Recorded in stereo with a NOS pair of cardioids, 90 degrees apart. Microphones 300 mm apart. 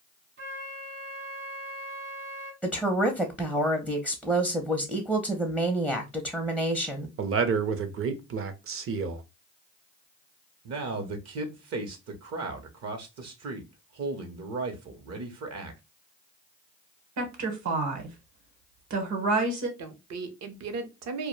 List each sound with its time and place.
0.4 s a flute: 45° right, 1.0 m
2.6 s a woman speaking: 5° right, 0.5 m
7.2 s a man speaking: 45° right, 0.6 m
10.7 s a man speaking: 55° right, 0.8 m
17.2 s a woman speaking: 70° right, 1.1 m
19.8 s a woman speaking: 60° right, 0.7 m